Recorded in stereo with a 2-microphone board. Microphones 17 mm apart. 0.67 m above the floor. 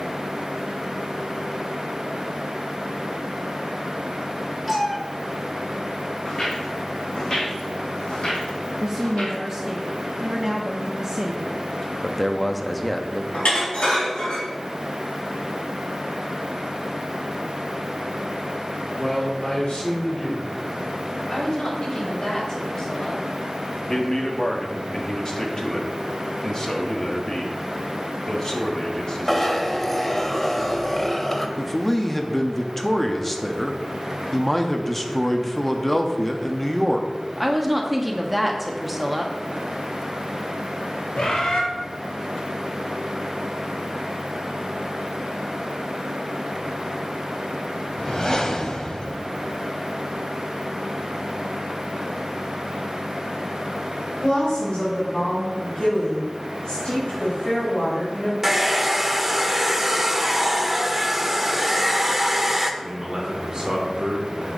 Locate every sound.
4.7 s a cat meowing: 5° right (ahead or behind), 2 m
6.2 s footsteps: 60° left (ahead or behind), 3.5 m; by 9.4 s 65° left (ahead or behind), 1.4 m
8.8 s a woman speaking: 25° right (ahead or behind), 0.9 m
12.0 s a man speaking: centre (ahead or behind), 0.5 m
13.3 s dishes clattering: 85° left, 3 m
19.0 s a man speaking: 55° left (ahead or behind), 2.5 m
21.3 s a woman speaking: 50° left (ahead or behind), 2.5 m
23.9 s a man speaking: 35° left (ahead or behind), 1.1 m
29.3 s a zipper: 20° left (ahead or behind), 0.6 m
31.6 s a man speaking: 15° left (ahead or behind), 0.7 m
37.4 s a woman speaking: 15° right (ahead or behind), 0.9 m
41.2 s a bird: 55° left (ahead or behind), 1.2 m
48.0 s a whoosh: 45° left (ahead or behind), 0.7 m
54.2 s a woman speaking: 75° left (ahead or behind), 3.5 m
58.4 s a hair dryer: 15° right (ahead or behind), 0.6 m
62.8 s a man speaking: 45° right (ahead or behind), 1.8 m